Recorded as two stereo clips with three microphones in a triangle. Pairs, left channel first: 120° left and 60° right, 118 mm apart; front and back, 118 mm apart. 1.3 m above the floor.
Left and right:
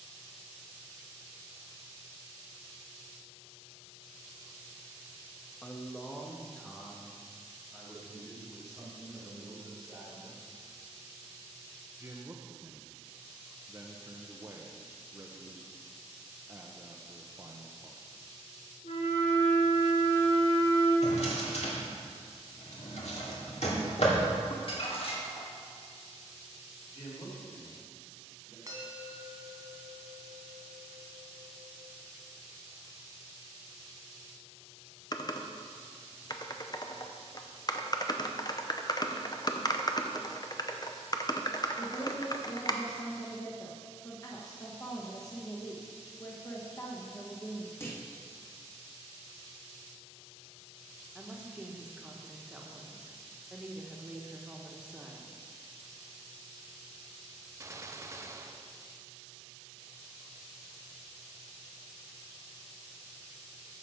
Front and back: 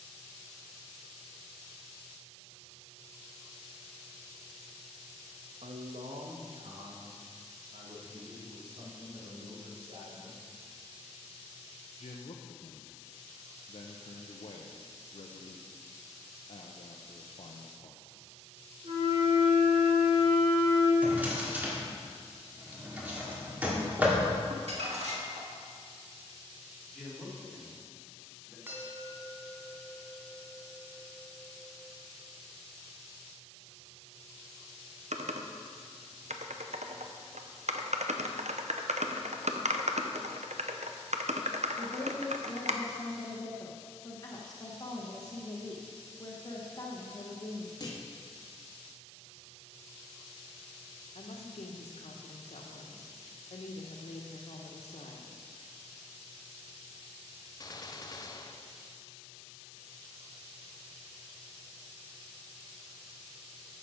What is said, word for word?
A long time I repeated with something of a note of sadness. Jim looked at me, then turned away, resolute, as after a final parting. Jim looked at me. The voices never had time for the vessel, was out and found in a single week, where first found her within. I must have gained his confidence at once. Anita had laid her helmet aside.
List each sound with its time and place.
5.6 s a man speaking: 160° right, 0.8 m; by 10.4 s 155° right, 4.5 m
12.0 s a man speaking: 5° left, 0.7 m
18.8 s a flute: 145° left, 3 m
21.0 s a drawer: 105° left, 1.8 m
24.5 s crumpling: 155° left, 1.6 m
26.9 s a man speaking: 90° left, 2.5 m
28.7 s a bell: 115° right, 1.8 m
35.1 s typing on a keyboard: 175° left, 0.6 m
41.8 s a woman speaking: 60° left, 1.1 m
47.8 s a clunk: 50° left, 1.3 m
51.1 s a woman speaking: 20° left, 1.2 m
57.6 s a gunshot: 20° right, 0.5 m